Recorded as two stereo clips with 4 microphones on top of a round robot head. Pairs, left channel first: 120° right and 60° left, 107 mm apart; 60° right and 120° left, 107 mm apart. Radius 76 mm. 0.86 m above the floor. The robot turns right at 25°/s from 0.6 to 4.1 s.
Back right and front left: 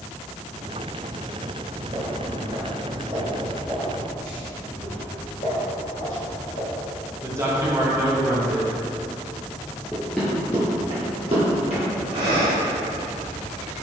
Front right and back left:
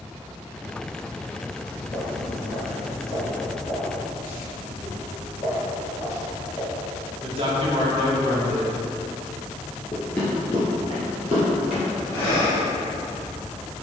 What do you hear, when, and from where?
1.8 s footsteps: 15° left, 1.5 m; by 6.7 s 135° right, 2.5 m
7.2 s a man speaking: 120° left, 0.9 m
9.9 s running footsteps: 75° right, 0.9 m; by 11.9 s 90° left, 1.5 m
12.1 s breathing: 10° left, 0.8 m